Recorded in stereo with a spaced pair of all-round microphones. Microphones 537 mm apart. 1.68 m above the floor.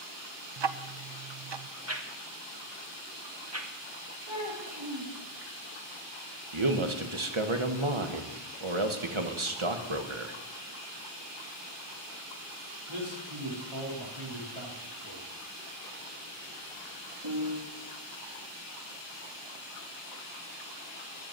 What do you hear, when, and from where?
0.6 s ticking: 55° right (ahead or behind), 0.5 m
1.9 s a whoosh: 25° right (ahead or behind), 1.3 m
4.3 s a child speaking: 60° right (ahead or behind), 2.5 m
6.5 s a man speaking: 60° right (ahead or behind), 1.5 m
12.9 s a man speaking: 55° right (ahead or behind), 4 m
17.2 s a piano: 60° right (ahead or behind), 4 m